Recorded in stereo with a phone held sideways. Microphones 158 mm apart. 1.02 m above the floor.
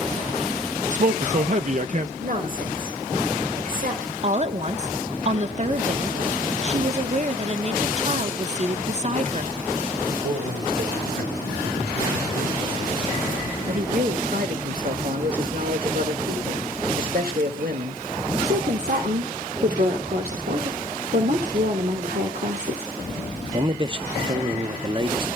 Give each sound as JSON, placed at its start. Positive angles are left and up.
{"t": 0.9, "sound": "a man speaking", "side_deg": -50, "distance_m": 0.5}
{"t": 2.2, "sound": "a woman speaking", "side_deg": -60, "distance_m": 4.0}
{"t": 4.2, "sound": "a woman speaking", "side_deg": -45, "distance_m": 1.0}
{"t": 10.1, "sound": "a man speaking", "side_deg": -85, "distance_m": 4.0}
{"t": 13.7, "sound": "a man speaking", "side_deg": -65, "distance_m": 1.8}
{"t": 18.4, "sound": "a woman speaking", "side_deg": -70, "distance_m": 2.5}
{"t": 23.5, "sound": "a man speaking", "side_deg": -30, "distance_m": 0.9}